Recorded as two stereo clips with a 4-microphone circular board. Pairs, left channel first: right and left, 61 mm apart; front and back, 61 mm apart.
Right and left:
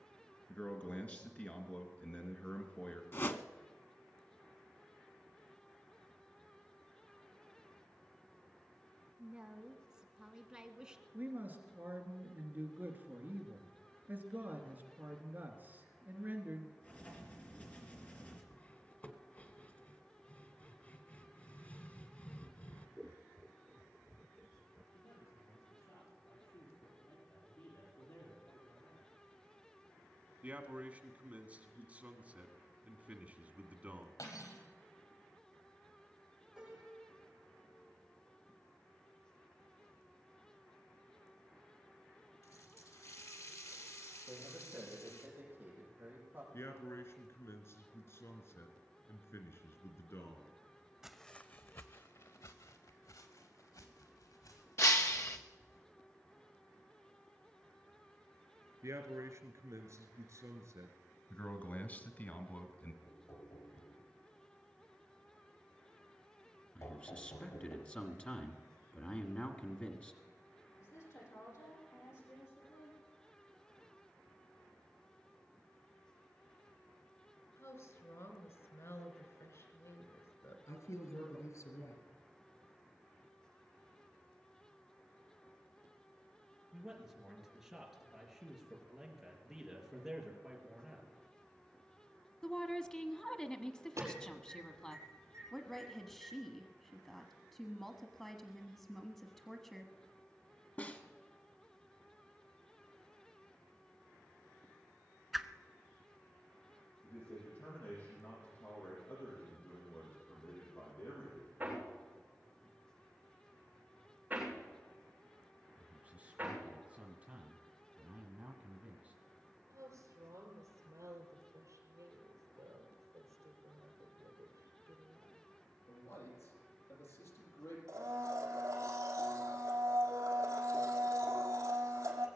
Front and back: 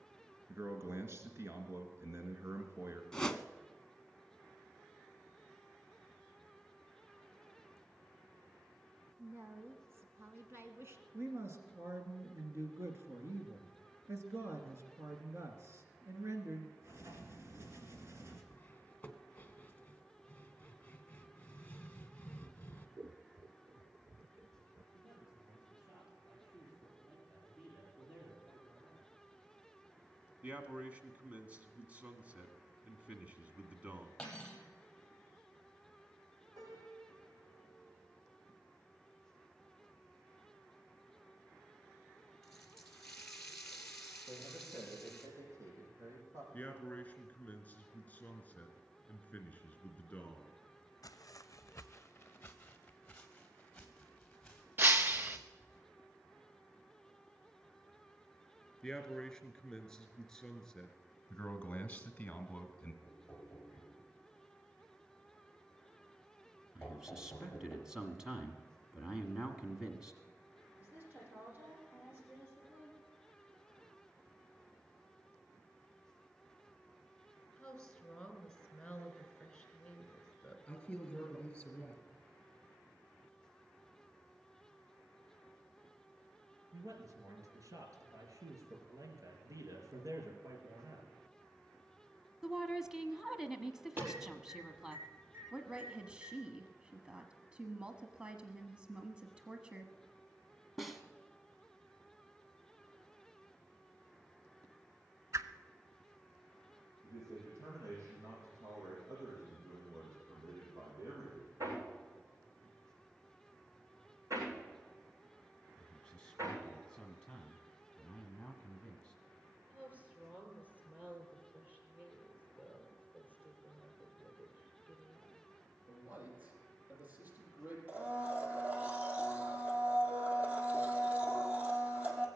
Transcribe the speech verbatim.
The girl glanced at the envelope and then at her employer. No, Polly Blaywish. We must pardon and do good for evil, as God has pardoned us and rendered... The apparition commences with sunset and finishes with the dawn. The apparition commences with sunset and finishes with the dawn. The apparition commences with sunset. The girl glanced at the envelope and... I have suspected it some time, but I am now convinced. Is this Tatalta? Asked innocently. How strong the smell of the fresh hay is, though. I feel your beliefs are right. We went this morning to the shop to buy shoes for Palenka and Lita, for theirs are quite worn out. The water is getting hot and it makes the fish jump, she replied. What right had she, she thought, to multiply to him his moments of torture? It is a determination not to tolerate others in doing what is permitted by their religion. Suspected at some time, and I am now convinced. How strong the smell of the fresh hay is, though, said Stephen Lefebvre, getting up. The light of the Sister Great...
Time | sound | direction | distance
0.5 | a man speaking | 150° right | 1.8 m
3.1 | a whoosh | 75° right | 0.7 m
9.2 | a woman speaking | 165° left | 1.6 m
11.1 | a man speaking | 145° left | 2 m
16.8 | writing | 150° right | 2.5 m
18.5 | cutlery clinking | 50° right | 1.1 m
23.0 | scissors | 170° left | 0.6 m
24.9 | a man speaking | 110° right | 4 m
30.4 | a man speaking | 135° left | 1.5 m
34.2 | cutlery clinking | 80° right | 3.5 m
36.6 | a piano | 175° left | 6.5 m
42.4 | a running tap | 85° right | 2 m
44.3 | a man speaking | 150° left | 6 m
46.5 | a man speaking | 65° right | 2.5 m
51.0 | footsteps | 10° left | 0.6 m
54.8 | breaking glass | 125° right | 1.1 m
58.8 | a man speaking | 80° left | 2 m
61.3 | a man speaking | 55° right | 1.5 m
63.0 | knocking | 75° right | 2.5 m
66.8 | a man speaking | 115° right | 1.4 m
70.8 | a woman speaking | 125° right | 8 m
77.6 | a woman speaking | 80° right | 2.5 m
80.7 | a man speaking | 75° right | 3.5 m
86.7 | a man speaking | straight behind | 3 m
92.4 | a woman speaking | 120° right | 1.1 m
94.0 | an alarm | 125° left | 5 m
95.5 | a woman speaking | 165° right | 1.0 m
100.8 | a snare drum | 95° right | 1.3 m
105.3 | a whoosh | straight behind | 0.7 m
107.0 | a man speaking | 140° right | 7 m
111.6 | hammering | 155° left | 8 m
115.8 | a man speaking | 65° left | 1.6 m
119.7 | a woman speaking | 115° left | 4 m
125.9 | a man speaking | 125° right | 5 m
127.9 | a blender | 115° left | 1.9 m